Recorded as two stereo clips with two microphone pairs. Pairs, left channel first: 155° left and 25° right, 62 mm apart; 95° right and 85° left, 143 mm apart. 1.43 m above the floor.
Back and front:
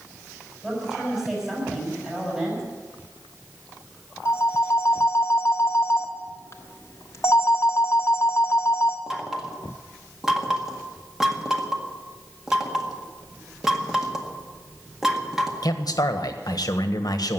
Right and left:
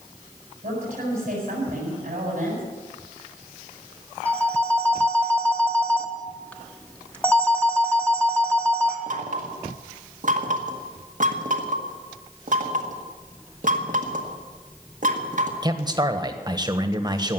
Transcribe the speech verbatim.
Well, trying to say something at all events. Captain Starlight, I surrender my shore.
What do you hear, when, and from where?
0.6 s a woman speaking: 50° left, 7.5 m
4.2 s a phone ringing: 175° right, 1.3 m
9.1 s knocking: 60° left, 1.7 m
15.6 s a man speaking: 150° left, 1.4 m